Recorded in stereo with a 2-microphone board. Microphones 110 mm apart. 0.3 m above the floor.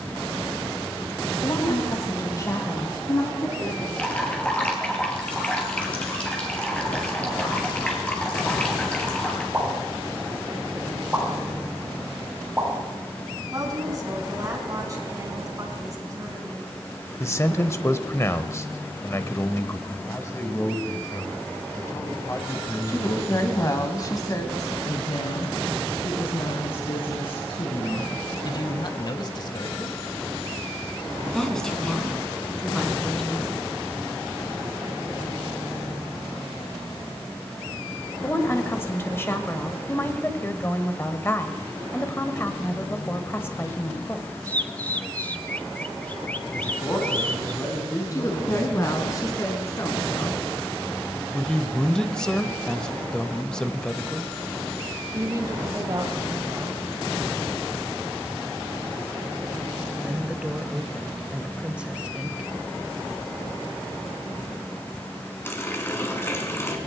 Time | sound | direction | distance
1.4 | a woman speaking | 35° left (ahead or behind) | 9.5 m
4.0 | dripping | 10° left (ahead or behind) | 3 m
9.5 | a pop | 15° right (ahead or behind) | 9.5 m
13.5 | a woman speaking | 35° right (ahead or behind) | 3 m
17.2 | a man speaking | 25° left (ahead or behind) | 0.9 m
19.9 | a man speaking | 25° left (ahead or behind) | 2.5 m
22.9 | a woman speaking | 30° left (ahead or behind) | 2 m
24.8 | a woman speaking | 60° left (ahead or behind) | 2.5 m
28.4 | a man speaking | 40° left (ahead or behind) | 1.2 m
31.3 | a woman speaking | 5° left (ahead or behind) | 3 m
38.2 | a woman speaking | 20° left (ahead or behind) | 1.3 m
44.5 | a bird | 15° left (ahead or behind) | 0.5 m
46.5 | a man speaking | 30° left (ahead or behind) | 2.5 m
48.1 | a woman speaking | 30° left (ahead or behind) | 2.5 m
51.3 | a man speaking | 5° left (ahead or behind) | 0.9 m
55.1 | a woman speaking | 35° right (ahead or behind) | 1.3 m
60.0 | a woman speaking | 10° right (ahead or behind) | 0.9 m
65.5 | a running tap | 25° left (ahead or behind) | 2 m